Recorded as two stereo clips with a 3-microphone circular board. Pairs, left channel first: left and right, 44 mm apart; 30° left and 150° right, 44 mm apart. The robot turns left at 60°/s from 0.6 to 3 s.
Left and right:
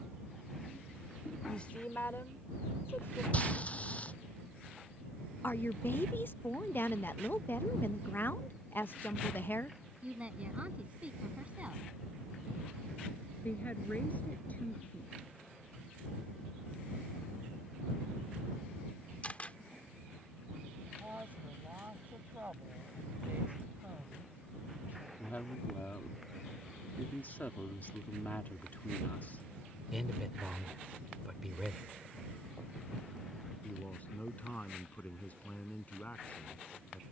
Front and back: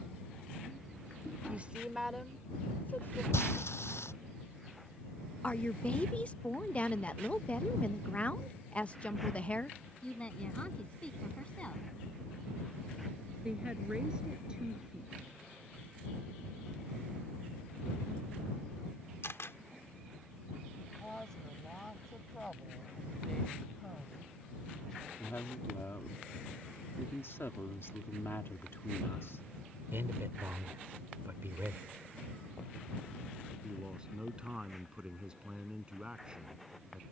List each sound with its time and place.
1.5 s a woman speaking: 160° left; by 3.2 s 70° left
3.3 s frying: 35° left
5.4 s a woman speaking: 80° left
10.0 s a woman speaking: 35° right
13.4 s a woman speaking: 140° left
19.2 s a camera shutter: 35° left
21.0 s a woman speaking: 45° right
25.2 s a woman speaking: 50° left
29.9 s a man speaking: 175° right
33.6 s a man speaking: 140° left